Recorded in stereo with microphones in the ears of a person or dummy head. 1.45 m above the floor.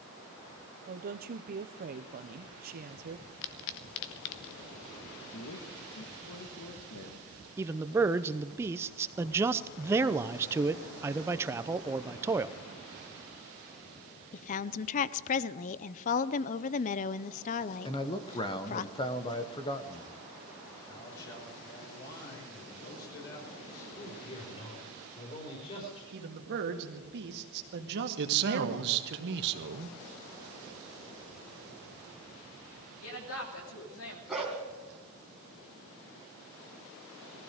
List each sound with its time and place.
0.9 s a woman speaking: 45° right (ahead or behind), 0.9 m
3.4 s a pop: 60° left (ahead or behind), 0.6 m
5.2 s a man speaking: 75° left (ahead or behind), 1.5 m
7.6 s a man speaking: 15° right (ahead or behind), 0.6 m
14.3 s a woman speaking: 40° left (ahead or behind), 0.5 m
17.9 s a man speaking: 25° left (ahead or behind), 1.0 m
20.9 s a man speaking: 70° left (ahead or behind), 5.5 m
23.9 s a man speaking: 40° left (ahead or behind), 4.5 m
26.1 s a man speaking: 65° right (ahead or behind), 1.8 m
28.2 s a man speaking: 65° right (ahead or behind), 1.5 m
33.0 s a woman speaking: 70° left (ahead or behind), 3 m
34.3 s a dog barking: 5° right (ahead or behind), 3.5 m